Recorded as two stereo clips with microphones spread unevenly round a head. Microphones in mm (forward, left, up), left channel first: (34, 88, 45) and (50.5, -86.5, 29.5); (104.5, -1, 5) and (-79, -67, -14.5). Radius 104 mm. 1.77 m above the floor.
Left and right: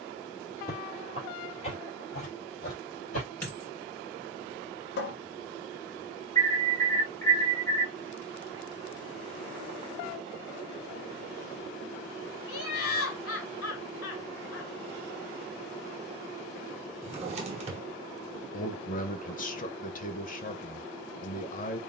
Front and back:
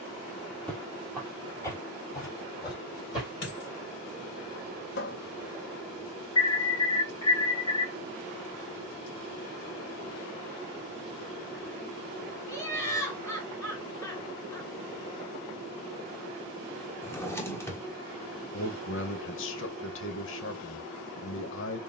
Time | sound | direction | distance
0.7 | footsteps | 85° left | 1.9 m
3.4 | a dropped coin | 25° left | 3 m
5.0 | a cupboard door | 65° left | 0.6 m
6.3 | an alarm | 25° left | 3 m
12.5 | laughter | 95° left | 1.6 m
17.0 | a drawer | 45° right | 1.1 m
18.5 | a man speaking | 50° left | 0.9 m